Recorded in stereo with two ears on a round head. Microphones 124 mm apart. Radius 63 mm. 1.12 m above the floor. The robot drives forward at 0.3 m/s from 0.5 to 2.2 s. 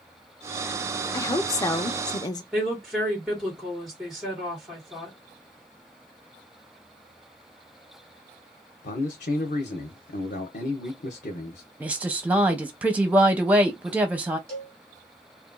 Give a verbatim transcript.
I hope so, said Isabel. They looked very biblical as they set off, I thought. On this chain of reasoning, and without any weak misgivings, Mister Slide is pretty wide awake, whatever side.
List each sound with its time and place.
1.1 s a woman speaking: 20° left (ahead or behind), 0.6 m; by 2.4 s 30° left (ahead or behind), 0.5 m
2.5 s a woman speaking: centre (ahead or behind), 1.8 m
8.8 s a man speaking: 65° left (ahead or behind), 0.7 m
11.8 s a woman speaking: 10° right (ahead or behind), 0.5 m
14.5 s a cowbell: centre (ahead or behind), 2 m